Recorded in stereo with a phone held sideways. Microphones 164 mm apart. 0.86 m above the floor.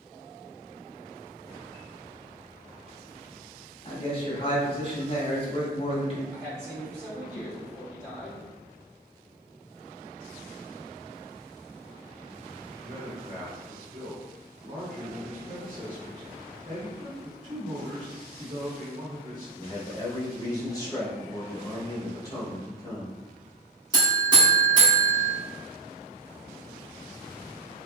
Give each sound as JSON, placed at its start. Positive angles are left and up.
{"t": 3.8, "sound": "a man speaking", "side_deg": 35, "distance_m": 1.0}
{"t": 6.3, "sound": "a man speaking", "side_deg": -40, "distance_m": 1.9}
{"t": 12.8, "sound": "a man speaking", "side_deg": -45, "distance_m": 0.8}
{"t": 19.6, "sound": "a man speaking", "side_deg": 20, "distance_m": 0.8}
{"t": 23.9, "sound": "a buzzer", "side_deg": -25, "distance_m": 1.6}